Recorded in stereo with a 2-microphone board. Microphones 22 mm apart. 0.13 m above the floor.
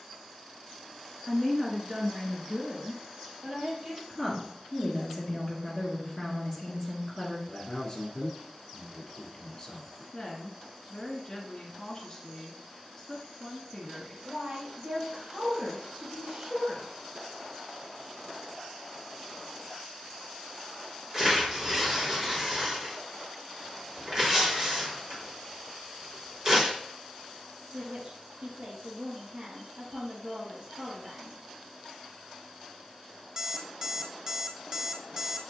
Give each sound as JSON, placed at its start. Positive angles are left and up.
{"t": 1.3, "sound": "a woman speaking", "side_deg": -5, "distance_m": 1.2}
{"t": 4.1, "sound": "a woman speaking", "side_deg": -5, "distance_m": 1.6}
{"t": 7.5, "sound": "a man speaking", "side_deg": 20, "distance_m": 1.3}
{"t": 10.1, "sound": "a woman speaking", "side_deg": 20, "distance_m": 1.4}
{"t": 14.2, "sound": "a woman speaking", "side_deg": -65, "distance_m": 2.5}
{"t": 21.1, "sound": "tearing paper", "side_deg": -20, "distance_m": 2.5}
{"t": 27.7, "sound": "a woman speaking", "side_deg": -65, "distance_m": 3.0}
{"t": 33.4, "sound": "an alarm clock", "side_deg": -30, "distance_m": 0.6}